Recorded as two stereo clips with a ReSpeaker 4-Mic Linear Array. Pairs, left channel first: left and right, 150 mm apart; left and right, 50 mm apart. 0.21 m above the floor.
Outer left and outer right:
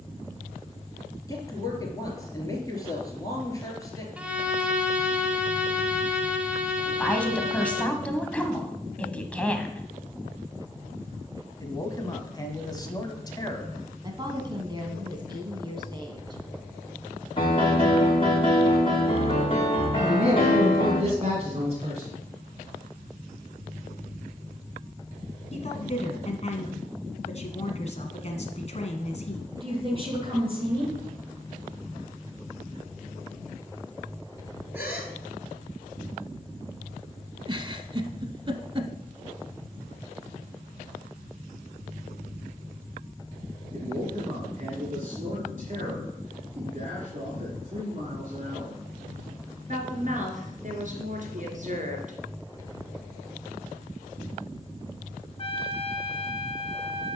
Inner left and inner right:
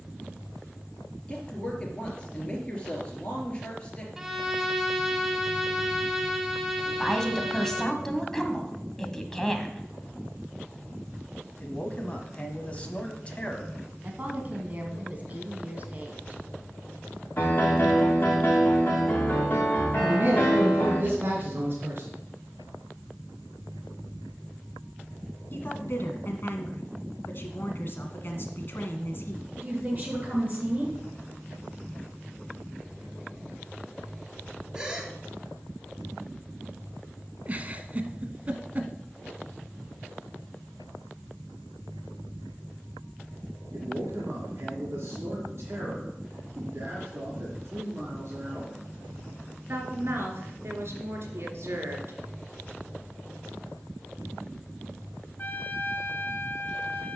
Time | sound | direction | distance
1.3 | a woman speaking | 25° left (ahead or behind) | 3 m
4.2 | a violin | 10° right (ahead or behind) | 1.2 m
6.8 | a woman speaking | 10° left (ahead or behind) | 1.3 m
11.6 | a man speaking | 25° left (ahead or behind) | 1.4 m
14.0 | a woman speaking | 30° right (ahead or behind) | 2 m
17.4 | a piano | 35° left (ahead or behind) | 3.5 m
20.0 | a man speaking | 45° right (ahead or behind) | 2 m
25.5 | a woman speaking | 50° left (ahead or behind) | 1.8 m
29.6 | a woman speaking | 30° right (ahead or behind) | 3 m
34.7 | a gasp | 10° right (ahead or behind) | 4 m
37.5 | a giggle | 35° right (ahead or behind) | 0.7 m
43.7 | a man speaking | 45° right (ahead or behind) | 3.5 m
49.7 | a woman speaking | 60° right (ahead or behind) | 2.5 m
55.4 | a trumpet | 40° left (ahead or behind) | 0.8 m